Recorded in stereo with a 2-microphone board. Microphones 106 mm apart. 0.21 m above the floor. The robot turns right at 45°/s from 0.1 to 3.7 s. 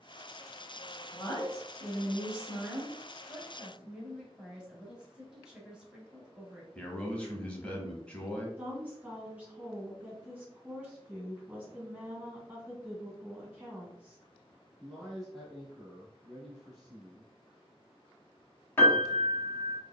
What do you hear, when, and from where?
1.1 s a woman speaking: 100° left, 1.7 m; by 2.9 s straight behind, 1.7 m
3.3 s a woman speaking: 15° right (ahead or behind), 1.3 m; by 6.7 s 5° right (ahead or behind), 1.3 m
6.8 s a man speaking: 10° left (ahead or behind), 1.0 m
8.6 s a woman speaking: 15° right (ahead or behind), 1.8 m
14.8 s a man speaking: centre (ahead or behind), 1.5 m
18.8 s a piano: 20° left (ahead or behind), 1.2 m